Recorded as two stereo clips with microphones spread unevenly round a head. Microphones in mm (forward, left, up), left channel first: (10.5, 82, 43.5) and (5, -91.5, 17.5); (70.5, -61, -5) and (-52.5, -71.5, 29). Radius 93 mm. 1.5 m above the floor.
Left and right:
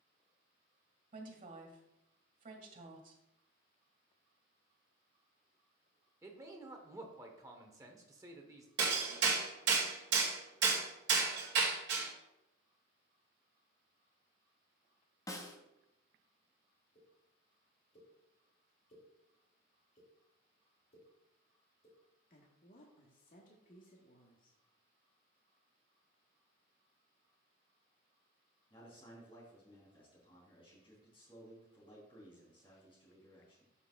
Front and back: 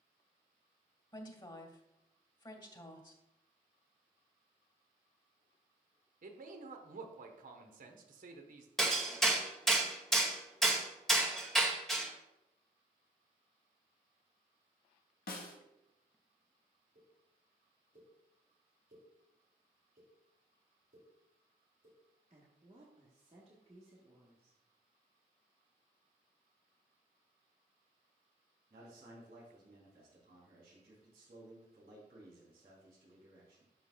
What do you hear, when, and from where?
1.1 s a woman speaking: 45° right, 2 m
6.2 s a man speaking: 165° right, 1.2 m
8.8 s hammering: 100° right, 1.6 m
15.3 s a snare drum: 20° left, 1.1 m
16.9 s a pop: 140° left, 2.5 m
22.3 s a woman speaking: 135° left, 1.2 m
28.7 s a man speaking: 150° left, 3.5 m